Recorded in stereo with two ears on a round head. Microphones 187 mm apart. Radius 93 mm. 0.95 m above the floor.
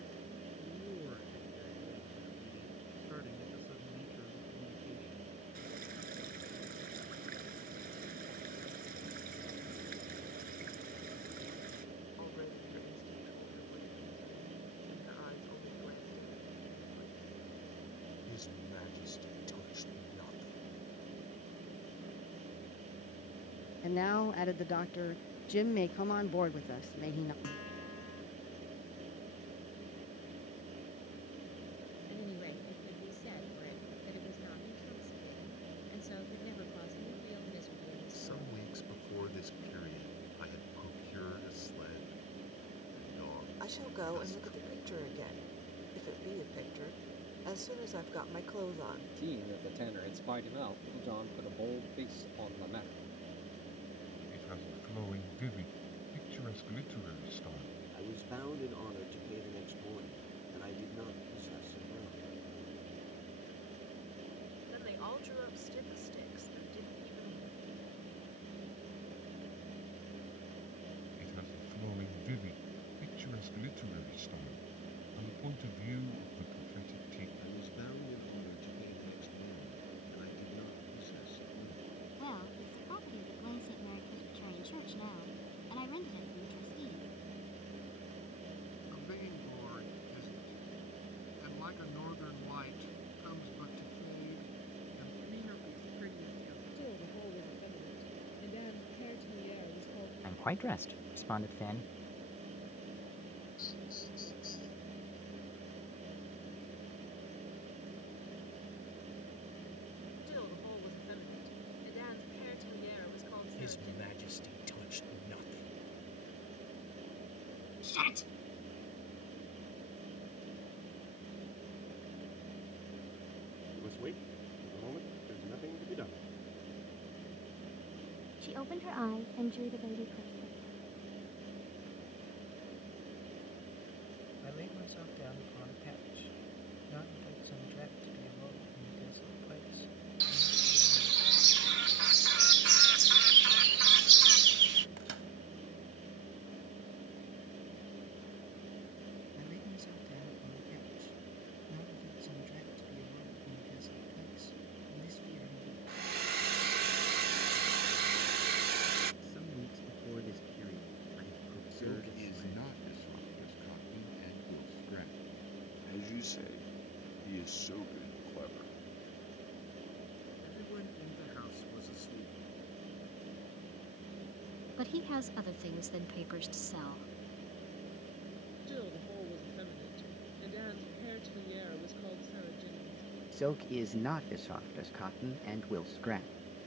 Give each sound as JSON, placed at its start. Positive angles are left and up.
{"t": 0.6, "sound": "a man speaking", "side_deg": -15}
{"t": 5.5, "sound": "dripping", "side_deg": -45}
{"t": 12.2, "sound": "a woman speaking", "side_deg": 75}
{"t": 18.3, "sound": "a man speaking", "side_deg": 20}
{"t": 23.8, "sound": "a man speaking", "side_deg": 40}
{"t": 27.4, "sound": "a guitar", "side_deg": 75}
{"t": 32.1, "sound": "a woman speaking", "side_deg": 20}
{"t": 38.1, "sound": "a man speaking", "side_deg": 75}
{"t": 43.6, "sound": "a woman speaking", "side_deg": -20}
{"t": 49.2, "sound": "a man speaking", "side_deg": -40}
{"t": 54.3, "sound": "a man speaking", "side_deg": 5}
{"t": 57.9, "sound": "a man speaking", "side_deg": -10}
{"t": 64.7, "sound": "a woman speaking", "side_deg": -80}
{"t": 71.2, "sound": "a man speaking", "side_deg": -45}
{"t": 77.4, "sound": "a man speaking", "side_deg": 85}
{"t": 82.2, "sound": "a woman speaking", "side_deg": 25}
{"t": 88.9, "sound": "a man speaking", "side_deg": 85}
{"t": 95.2, "sound": "a woman speaking", "side_deg": -55}
{"t": 96.8, "sound": "a woman speaking", "side_deg": 30}
{"t": 100.2, "sound": "a man speaking", "side_deg": 10}
{"t": 103.6, "sound": "laughter", "side_deg": 40}
{"t": 110.3, "sound": "a woman speaking", "side_deg": 80}
{"t": 113.6, "sound": "a man speaking", "side_deg": 45}
{"t": 117.8, "sound": "a shout", "side_deg": 85}
{"t": 123.7, "sound": "a man speaking", "side_deg": -10}
{"t": 128.4, "sound": "a woman speaking", "side_deg": -5}
{"t": 134.4, "sound": "a man speaking", "side_deg": 10}
{"t": 140.2, "sound": "a bird", "side_deg": -55}
{"t": 145.0, "sound": "a microwave", "side_deg": -70}
{"t": 149.3, "sound": "a man speaking", "side_deg": -45}
{"t": 155.9, "sound": "a hair dryer", "side_deg": -50}
{"t": 159.2, "sound": "a man speaking", "side_deg": 0}
{"t": 161.7, "sound": "a man speaking", "side_deg": 80}
{"t": 165.9, "sound": "a man speaking", "side_deg": 15}
{"t": 170.4, "sound": "a man speaking", "side_deg": 65}
{"t": 174.8, "sound": "a woman speaking", "side_deg": -70}
{"t": 178.7, "sound": "a woman speaking", "side_deg": -20}
{"t": 183.3, "sound": "a man speaking", "side_deg": 0}